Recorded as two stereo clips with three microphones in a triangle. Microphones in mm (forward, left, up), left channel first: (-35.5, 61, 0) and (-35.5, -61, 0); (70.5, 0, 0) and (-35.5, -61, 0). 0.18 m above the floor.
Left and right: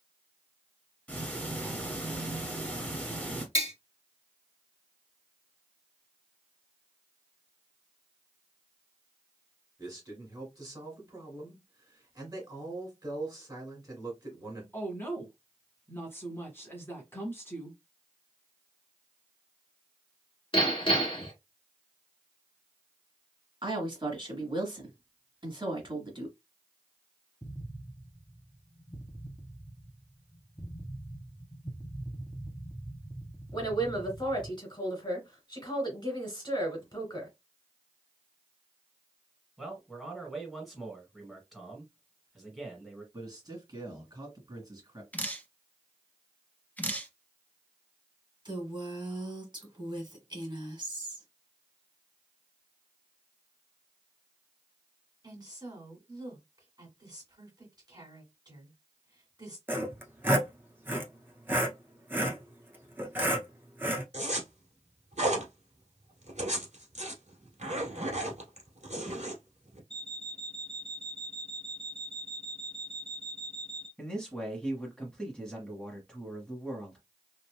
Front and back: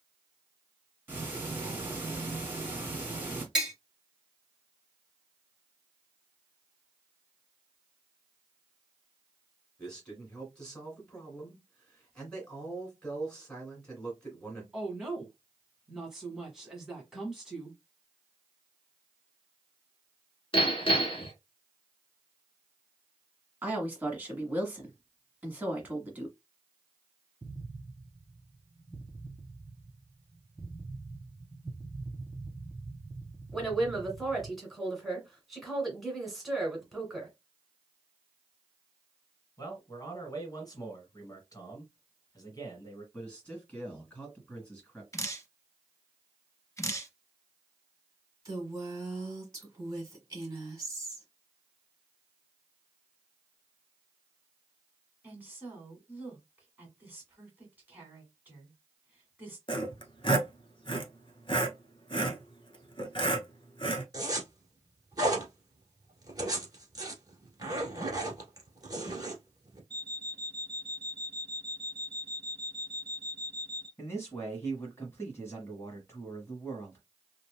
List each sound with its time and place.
1.1 s ticking: 155° left, 1.3 m
3.5 s tapping: 125° left, 1.3 m
9.8 s a man speaking: 50° right, 1.8 m
14.7 s a woman speaking: 130° left, 1.2 m
20.5 s hammering: 60° left, 1.2 m
23.6 s a woman speaking: 80° right, 1.3 m
27.4 s an explosion: 155° left, 0.5 m
33.5 s a woman speaking: 120° left, 1.6 m
39.6 s a man speaking: straight ahead, 1.4 m
43.1 s a man speaking: 45° right, 2.5 m
45.1 s dripping: 35° left, 0.6 m
48.5 s a woman speaking: 105° right, 2.0 m
55.2 s a woman speaking: 85° right, 1.9 m
59.7 s sawing: 20° right, 0.7 m
64.1 s a zipper: 95° right, 1.3 m
69.9 s an alarm clock: 110° left, 0.7 m
74.0 s a man speaking: 15° left, 1.0 m